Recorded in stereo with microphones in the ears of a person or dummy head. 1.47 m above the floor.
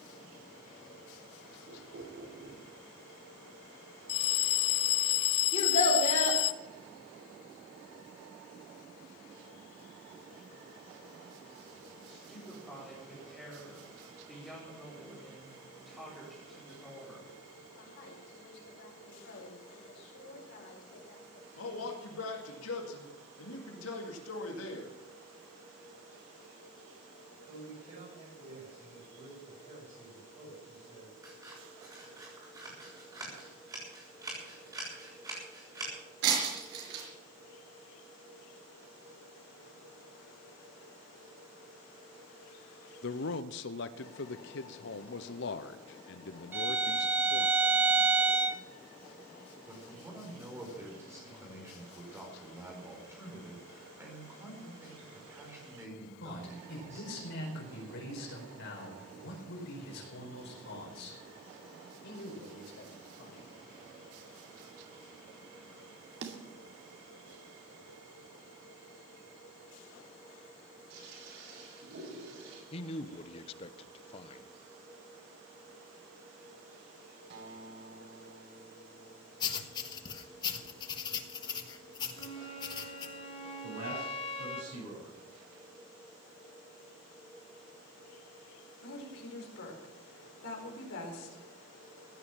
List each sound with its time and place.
1.7 s knocking: 70° right (ahead or behind), 4.5 m
4.1 s a bell: 35° left (ahead or behind), 0.5 m
5.5 s a child speaking: 40° left (ahead or behind), 4 m
12.1 s a woman speaking: centre (ahead or behind), 5 m
17.8 s a woman speaking: 65° left (ahead or behind), 5 m
21.6 s a man speaking: 85° left, 2.5 m
27.5 s a man speaking: 40° right (ahead or behind), 8 m
31.2 s scissors: 25° right (ahead or behind), 6.5 m
36.2 s breaking glass: 75° right (ahead or behind), 5 m
43.0 s a man speaking: 65° left (ahead or behind), 0.7 m
46.5 s a violin: 15° right (ahead or behind), 0.6 m
49.7 s a man speaking: 15° right (ahead or behind), 5 m
56.2 s a man speaking: 65° left (ahead or behind), 5 m
62.0 s a man speaking: 65° left (ahead or behind), 5 m
66.2 s a snare drum: 70° right (ahead or behind), 2.5 m
70.9 s a toilet flushing: 75° right (ahead or behind), 9.5 m
72.7 s a man speaking: 35° left (ahead or behind), 0.9 m
77.3 s a guitar: 70° right (ahead or behind), 5 m
79.4 s writing: 25° left (ahead or behind), 1.5 m
82.1 s a flute: 35° left (ahead or behind), 3.5 m
83.6 s a man speaking: 85° right, 9 m
88.8 s a woman speaking: 70° left (ahead or behind), 4 m